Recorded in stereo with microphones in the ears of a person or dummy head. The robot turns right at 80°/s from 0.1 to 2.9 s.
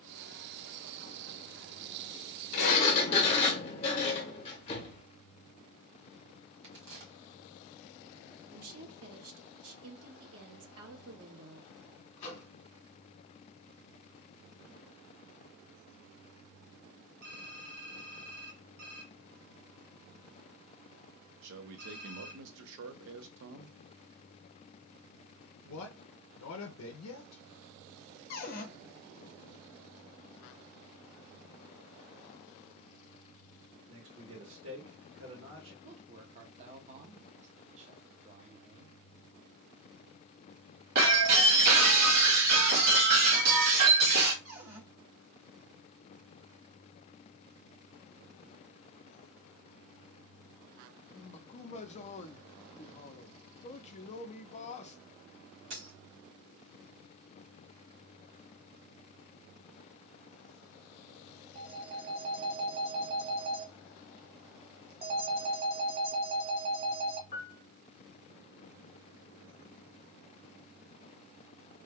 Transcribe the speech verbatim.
When she had finished, she emptied the ends out of the window. Shall we take him up, Mister Sharp? Asked Tom. What? Not out of bed yet? Next we get a steak, cut a notch. Where art thou, Han? The chef drawing in. Macumazon, he hollered. Don't you know me, boss?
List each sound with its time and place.
2.5 s a sliding door: 55° left (ahead or behind), 0.9 m; by 5.0 s 30° left (ahead or behind), 0.9 m
6.6 s a crack: 65° right (ahead or behind), 1.2 m
8.5 s a woman speaking: 75° right (ahead or behind), 1.2 m
12.2 s a microwave: 40° left (ahead or behind), 1.0 m
17.2 s typing on a keyboard: 65° right (ahead or behind), 1.8 m
21.4 s a man speaking: 65° right (ahead or behind), 0.6 m
25.6 s a man speaking: 65° left (ahead or behind), 0.5 m
28.3 s a cupboard door: 50° left (ahead or behind), 0.7 m
33.9 s a man speaking: 75° right (ahead or behind), 1.6 m
35.8 s a man speaking: 35° right (ahead or behind), 0.7 m
41.0 s breaking glass: 50° right (ahead or behind), 1.5 m
44.5 s a cupboard door: 55° right (ahead or behind), 1.9 m
51.1 s a man speaking: 35° left (ahead or behind), 0.5 m
55.7 s a dropped coin: 60° right (ahead or behind), 1.7 m
61.5 s a phone ringing: 45° right (ahead or behind), 1.3 m
67.3 s a piano: 35° left (ahead or behind), 0.8 m